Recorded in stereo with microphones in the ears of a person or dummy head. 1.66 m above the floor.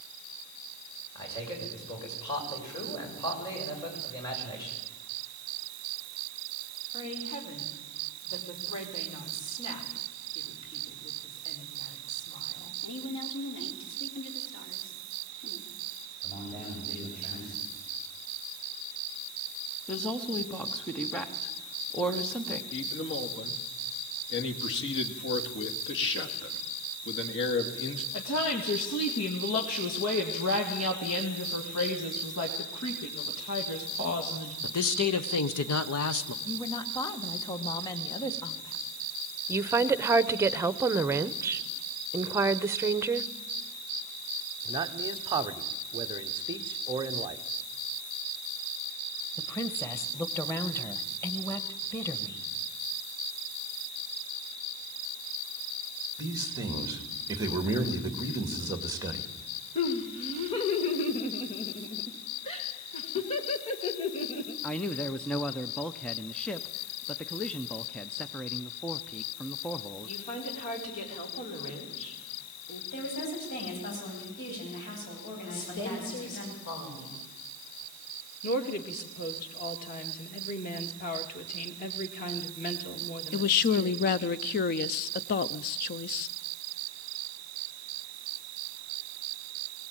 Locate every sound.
1.1 s a man speaking: 20° left (ahead or behind), 6 m
6.9 s a woman speaking: 25° left (ahead or behind), 4.5 m
12.8 s a woman speaking: 75° left (ahead or behind), 4 m
16.2 s a man speaking: 10° left (ahead or behind), 8 m
19.9 s a woman speaking: 5° left (ahead or behind), 1.1 m
22.7 s a man speaking: 65° left (ahead or behind), 2.5 m
28.1 s a woman speaking: 80° left, 2.5 m
34.6 s a man speaking: 80° left, 1.2 m
36.5 s a woman speaking: 20° left (ahead or behind), 1.4 m
39.5 s a woman speaking: 15° right (ahead or behind), 0.7 m
44.6 s a man speaking: 25° right (ahead or behind), 1.1 m
49.4 s a woman speaking: 15° left (ahead or behind), 1.4 m
56.2 s a man speaking: 20° right (ahead or behind), 2 m
59.8 s laughter: 35° left (ahead or behind), 2 m
64.6 s a man speaking: 5° left (ahead or behind), 0.5 m
70.0 s a woman speaking: 35° left (ahead or behind), 4.5 m
72.9 s a woman speaking: 40° left (ahead or behind), 9 m
75.5 s a woman speaking: 85° left, 6 m
78.4 s a woman speaking: 45° left (ahead or behind), 2.5 m
83.3 s a woman speaking: 50° left (ahead or behind), 0.7 m